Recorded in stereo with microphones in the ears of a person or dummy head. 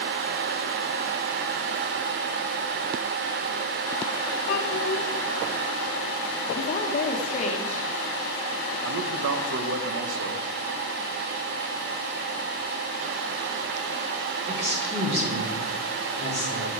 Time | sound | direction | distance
4.5 | a child speaking | 50° left (ahead or behind) | 0.9 m
6.5 | a woman speaking | 40° left (ahead or behind) | 1.4 m
8.8 | a man speaking | 75° right (ahead or behind) | 1.2 m
14.5 | a woman speaking | 35° right (ahead or behind) | 3 m